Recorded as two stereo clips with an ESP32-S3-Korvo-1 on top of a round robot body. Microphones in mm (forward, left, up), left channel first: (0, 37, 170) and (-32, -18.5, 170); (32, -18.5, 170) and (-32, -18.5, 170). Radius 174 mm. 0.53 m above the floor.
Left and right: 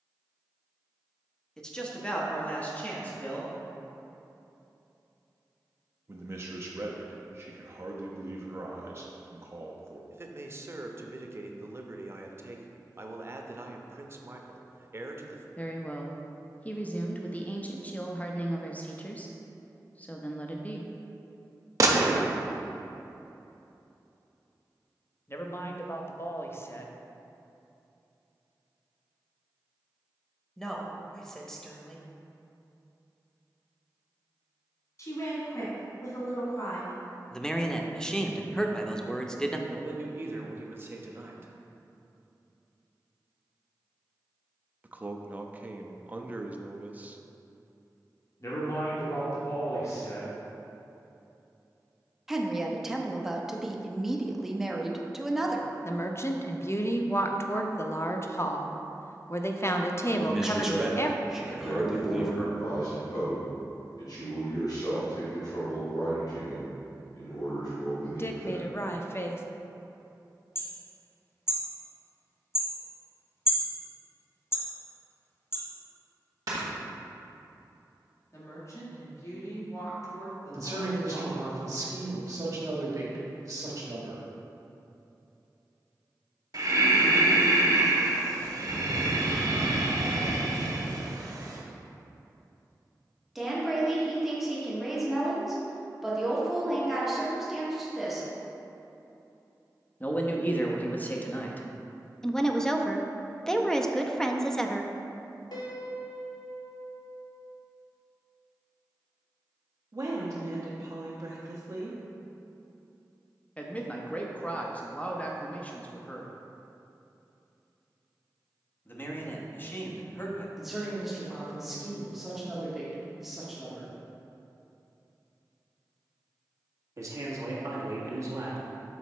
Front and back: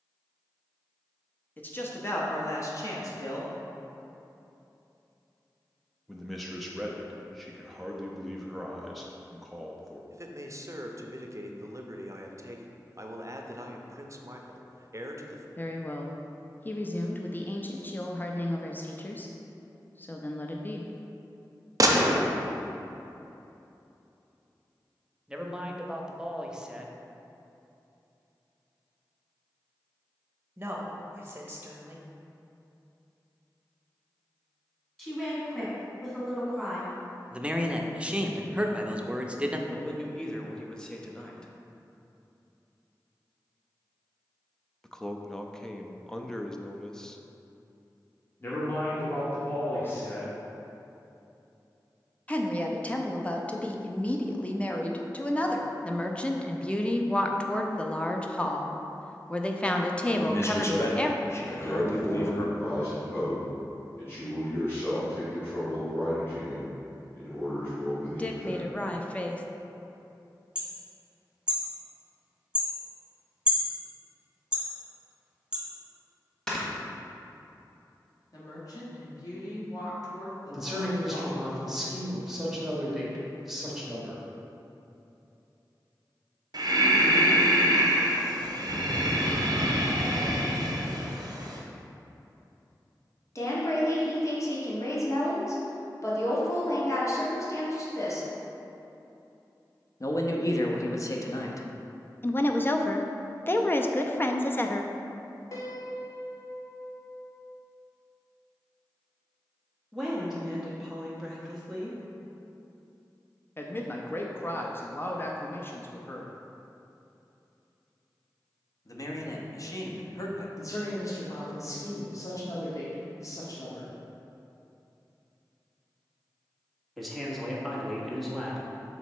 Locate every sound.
1.6 s a man speaking: 10° right, 1.1 m; by 3.5 s straight ahead, 1.8 m
6.1 s a man speaking: 90° right, 0.7 m
10.1 s a man speaking: 155° right, 0.8 m
15.6 s a woman speaking: 20° left, 0.7 m
21.8 s a gunshot: 150° right, 0.8 m
25.3 s a man speaking: 105° left, 0.8 m
30.6 s a woman speaking: 140° left, 0.9 m
35.0 s a woman speaking: 75° left, 1.8 m
37.3 s a man speaking: 130° left, 0.7 m
39.7 s a man speaking: 75° right, 1.0 m
44.8 s a man speaking: 75° right, 0.7 m
48.4 s a man speaking: 45° left, 1.3 m
52.3 s a woman speaking: 45° right, 0.8 m
55.9 s a woman speaking: 65° left, 0.7 m
60.1 s a man speaking: 40° right, 1.3 m
61.5 s a man speaking: 55° left, 2 m
68.2 s a woman speaking: 55° left, 0.7 m
70.5 s hammering: 105° left, 1.0 m
76.5 s snoring: 85° right, 1.3 m
78.3 s a woman speaking: 25° left, 1.9 m
80.5 s a man speaking: 95° right, 1.9 m
86.5 s breathing: 155° right, 0.9 m
93.3 s a woman speaking: 35° right, 1.7 m
100.0 s a man speaking: 5° left, 0.9 m
102.2 s a woman speaking: 15° right, 0.7 m
105.5 s a piano: 45° left, 0.5 m
109.9 s a woman speaking: 95° right, 1.0 m
113.6 s a man speaking: 10° left, 0.8 m
118.8 s a man speaking: 10° left, 1.0 m
120.6 s a man speaking: 35° right, 1.4 m
127.0 s a man speaking: 90° right, 1.5 m